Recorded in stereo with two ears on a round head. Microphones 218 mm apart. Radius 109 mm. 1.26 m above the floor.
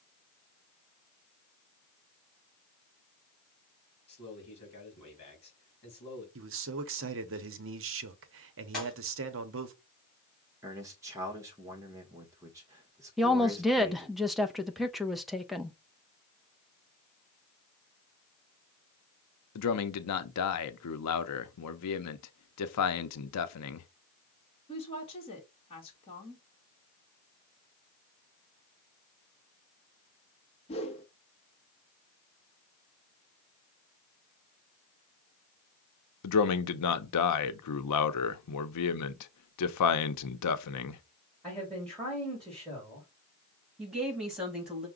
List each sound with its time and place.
4.1 s a man speaking: 25° left (ahead or behind), 3 m
6.3 s a man speaking: 55° right (ahead or behind), 0.7 m
8.7 s a pop: 5° left (ahead or behind), 3.5 m
10.6 s a man speaking: 10° right (ahead or behind), 0.9 m
13.2 s a woman speaking: centre (ahead or behind), 0.5 m
19.6 s a man speaking: 70° left (ahead or behind), 0.6 m
24.7 s a woman speaking: 25° left (ahead or behind), 1.4 m
30.7 s a whoosh: 25° left (ahead or behind), 0.8 m
36.2 s a man speaking: 75° left (ahead or behind), 0.7 m
41.4 s a man speaking: 5° left (ahead or behind), 2 m
43.8 s a woman speaking: 5° right (ahead or behind), 1.9 m